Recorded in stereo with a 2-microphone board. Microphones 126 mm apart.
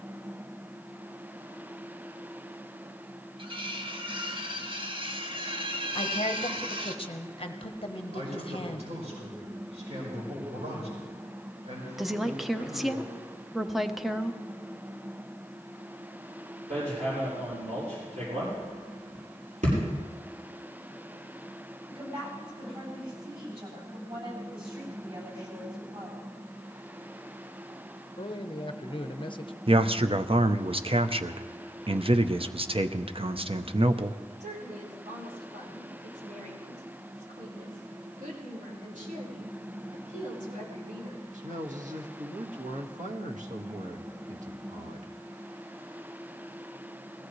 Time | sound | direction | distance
3.4 | cutlery clinking | 40° right (ahead or behind) | 1.0 m
6.0 | a woman speaking | 45° left (ahead or behind) | 1.0 m
8.1 | a man speaking | 60° right (ahead or behind) | 5 m
12.0 | a woman speaking | centre (ahead or behind) | 0.8 m
16.7 | hammering | 65° right (ahead or behind) | 7.5 m
21.9 | a woman speaking | 45° right (ahead or behind) | 7.5 m
28.2 | a man speaking | 40° left (ahead or behind) | 0.8 m
29.7 | a man speaking | 45° right (ahead or behind) | 0.7 m
34.4 | a woman speaking | 90° right | 4.5 m
41.3 | a man speaking | 80° right | 1.6 m